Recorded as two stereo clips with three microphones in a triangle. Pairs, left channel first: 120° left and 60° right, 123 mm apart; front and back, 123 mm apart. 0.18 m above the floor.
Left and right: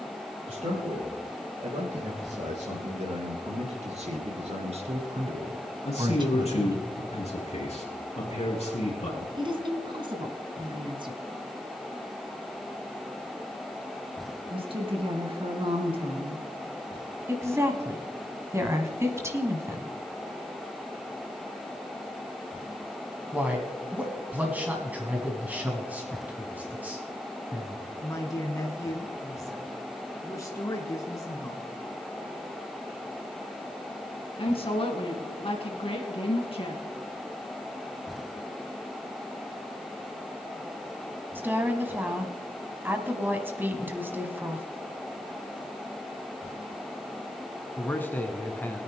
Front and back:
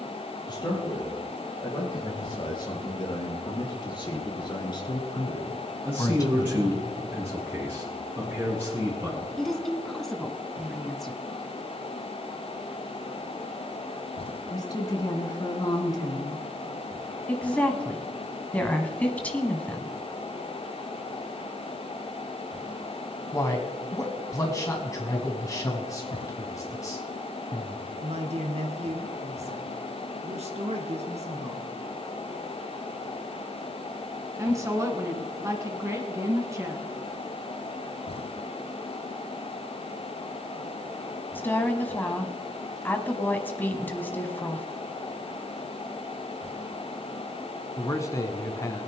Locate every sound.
0.5 s a man speaking: 50° right, 5.5 m; by 6.8 s 30° right, 1.3 m
5.8 s a man speaking: 110° left, 2.5 m
9.4 s a woman speaking: 85° right, 1.5 m
14.5 s a woman speaking: 45° right, 2 m
17.3 s a woman speaking: 55° right, 1.4 m
23.3 s a man speaking: straight ahead, 1.5 m
28.0 s a man speaking: straight behind, 2.5 m
34.4 s a woman speaking: 125° left, 2 m
41.4 s a woman speaking: 30° right, 1.2 m
47.8 s a man speaking: 55° left, 1.4 m